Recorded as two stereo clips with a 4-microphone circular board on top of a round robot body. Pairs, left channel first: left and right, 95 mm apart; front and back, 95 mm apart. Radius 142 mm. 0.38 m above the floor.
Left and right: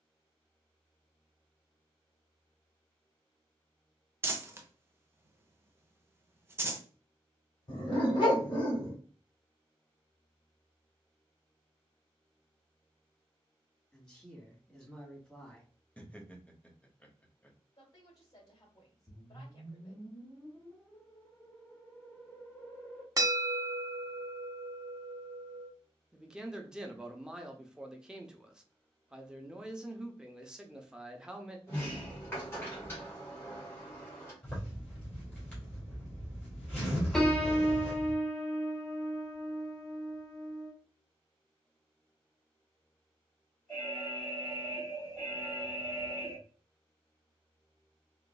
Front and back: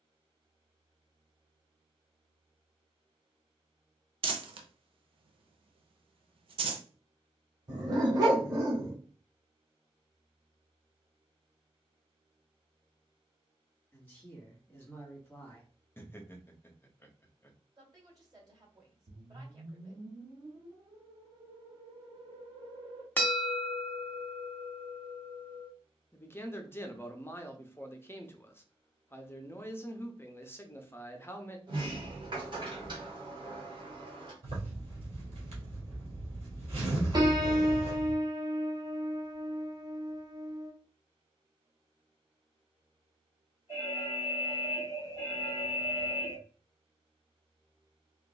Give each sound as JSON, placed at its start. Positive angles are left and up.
{"t": 4.2, "sound": "crumpling", "azimuth_deg": -155, "distance_m": 0.6}
{"t": 7.7, "sound": "a dog barking", "azimuth_deg": 130, "distance_m": 1.5}
{"t": 13.9, "sound": "a man speaking", "azimuth_deg": 15, "distance_m": 1.4}
{"t": 16.0, "sound": "laughter", "azimuth_deg": 30, "distance_m": 0.9}
{"t": 17.8, "sound": "a woman speaking", "azimuth_deg": 135, "distance_m": 2.0}
{"t": 19.1, "sound": "a whoosh", "azimuth_deg": 160, "distance_m": 1.0}
{"t": 23.2, "sound": "a bell", "azimuth_deg": -60, "distance_m": 1.2}
{"t": 26.1, "sound": "a man speaking", "azimuth_deg": -20, "distance_m": 0.8}
{"t": 31.7, "sound": "a sliding door", "azimuth_deg": 155, "distance_m": 1.8}
{"t": 34.4, "sound": "a zipper", "azimuth_deg": 165, "distance_m": 1.8}
{"t": 37.1, "sound": "a piano", "azimuth_deg": 170, "distance_m": 1.1}
{"t": 43.7, "sound": "an alarm", "azimuth_deg": 165, "distance_m": 1.8}